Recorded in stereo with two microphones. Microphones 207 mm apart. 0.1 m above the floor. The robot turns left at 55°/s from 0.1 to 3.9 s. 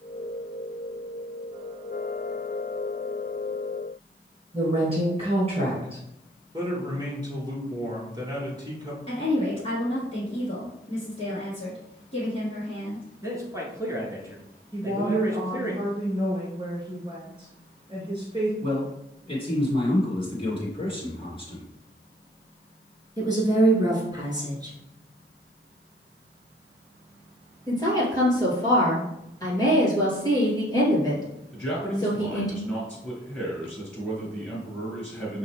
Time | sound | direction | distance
4.5 | a woman speaking | 30° right (ahead or behind) | 2 m
6.5 | a man speaking | 20° right (ahead or behind) | 1.4 m
9.1 | a woman speaking | 25° left (ahead or behind) | 1.5 m
13.2 | a man speaking | 15° right (ahead or behind) | 1.1 m
14.7 | a woman speaking | 25° right (ahead or behind) | 1.1 m
18.6 | a man speaking | 25° left (ahead or behind) | 1.8 m
23.2 | a woman speaking | 20° right (ahead or behind) | 1.2 m
27.7 | a woman speaking | 20° left (ahead or behind) | 2.5 m
31.5 | a man speaking | centre (ahead or behind) | 1.7 m